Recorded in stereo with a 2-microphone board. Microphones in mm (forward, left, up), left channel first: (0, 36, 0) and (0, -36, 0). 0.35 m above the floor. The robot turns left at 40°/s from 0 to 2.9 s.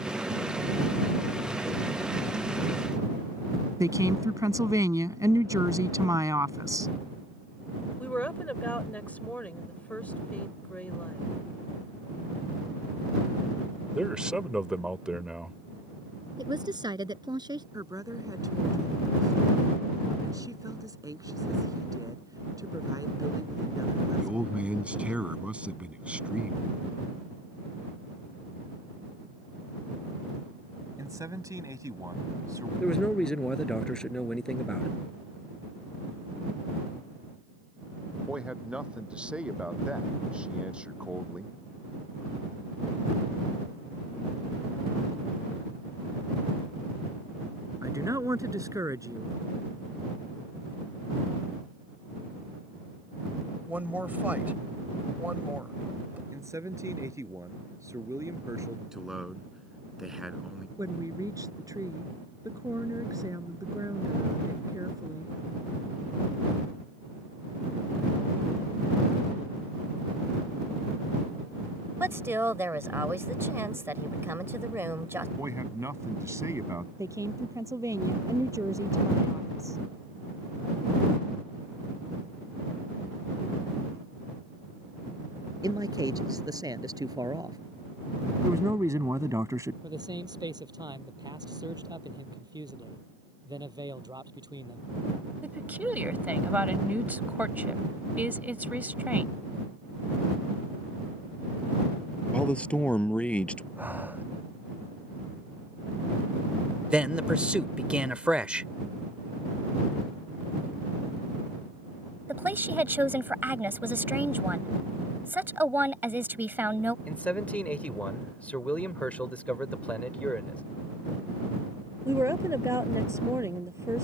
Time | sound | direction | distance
3.8 | a woman speaking | 50° right (ahead or behind) | ?
8.0 | a woman speaking | 20° left (ahead or behind) | ?
13.9 | a man speaking | 10° right (ahead or behind) | ?
16.4 | a woman speaking | 75° right (ahead or behind) | ?
17.7 | a woman speaking | 55° right (ahead or behind) | ?
24.2 | a man speaking | 20° right (ahead or behind) | ?
31.0 | a man speaking | 50° right (ahead or behind) | ?
32.8 | a man speaking | 10° left (ahead or behind) | ?
38.3 | a man speaking | 15° right (ahead or behind) | ?
47.8 | a man speaking | 50° right (ahead or behind) | ?
53.7 | a woman speaking | 25° right (ahead or behind) | ?
56.3 | a man speaking | 45° right (ahead or behind) | ?
58.9 | a man speaking | 5° right (ahead or behind) | ?
60.8 | a woman speaking | 55° right (ahead or behind) | ?
72.0 | a woman speaking | 35° right (ahead or behind) | ?
75.4 | a man speaking | 45° right (ahead or behind) | ?
77.0 | a woman speaking | 45° right (ahead or behind) | ?
85.6 | a man speaking | 60° right (ahead or behind) | ?
88.4 | a man speaking | 45° right (ahead or behind) | ?
89.8 | a man speaking | 70° right (ahead or behind) | ?
95.4 | a woman speaking | 25° right (ahead or behind) | ?
102.3 | a man speaking | 15° left (ahead or behind) | ?
103.8 | breathing | 25° right (ahead or behind) | ?
106.9 | a man speaking | 15° right (ahead or behind) | ?
112.3 | a woman speaking | 30° right (ahead or behind) | ?
117.0 | a man speaking | 20° left (ahead or behind) | ?
122.0 | a woman speaking | 40° right (ahead or behind) | ?